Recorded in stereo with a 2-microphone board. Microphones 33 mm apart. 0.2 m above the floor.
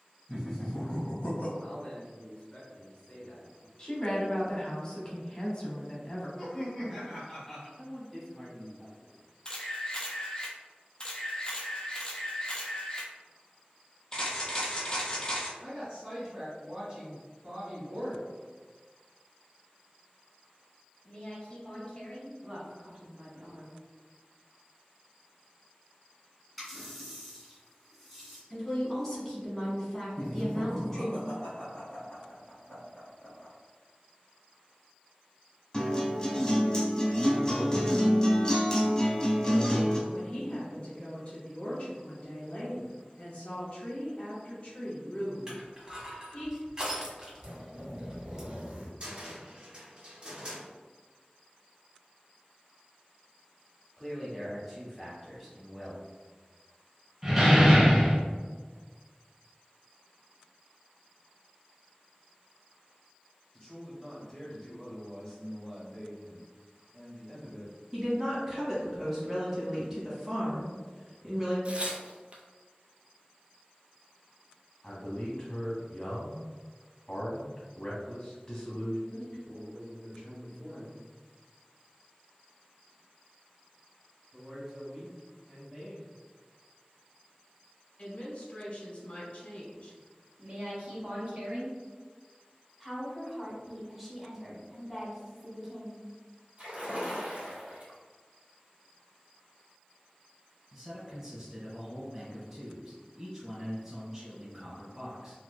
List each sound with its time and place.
0.3 s laughter: centre (ahead or behind), 1.7 m; by 1.5 s 50° left (ahead or behind), 2.0 m
1.6 s a man speaking: 30° left (ahead or behind), 1.8 m
3.8 s a woman speaking: 25° left (ahead or behind), 1.0 m
6.4 s laughter: 5° left (ahead or behind), 1.5 m
7.8 s a man speaking: centre (ahead or behind), 1.2 m
9.4 s a camera shutter: 25° left (ahead or behind), 0.9 m
15.6 s a woman speaking: 30° right (ahead or behind), 1.9 m
21.0 s a woman speaking: 25° left (ahead or behind), 1.3 m
22.4 s a woman speaking: 40° right (ahead or behind), 1.3 m
26.6 s a running tap: centre (ahead or behind), 1.2 m
28.5 s a woman speaking: 10° left (ahead or behind), 1.6 m
30.2 s laughter: 10° left (ahead or behind), 1.3 m
35.7 s a guitar: 20° left (ahead or behind), 0.9 m
40.1 s a woman speaking: 30° left (ahead or behind), 1.7 m
45.5 s crushing: 25° right (ahead or behind), 1.3 m
47.4 s a zipper: 45° right (ahead or behind), 0.8 m
49.0 s a cupboard door: 35° right (ahead or behind), 1.2 m
54.0 s a man speaking: centre (ahead or behind), 1.1 m
57.2 s a door slam: 20° right (ahead or behind), 1.3 m
63.5 s a man speaking: 5° left (ahead or behind), 1.3 m
67.9 s a woman speaking: 20° right (ahead or behind), 1.7 m
71.7 s tearing paper: 40° right (ahead or behind), 0.7 m
74.8 s a man speaking: 25° left (ahead or behind), 1.5 m
79.1 s a man speaking: 25° left (ahead or behind), 1.8 m
84.3 s a man speaking: 10° right (ahead or behind), 1.6 m
88.0 s a woman speaking: 40° left (ahead or behind), 1.4 m
90.4 s a woman speaking: 45° right (ahead or behind), 1.6 m
92.8 s a woman speaking: 10° right (ahead or behind), 1.0 m
96.6 s a splash: 50° right (ahead or behind), 1.8 m
100.7 s a man speaking: 10° right (ahead or behind), 1.3 m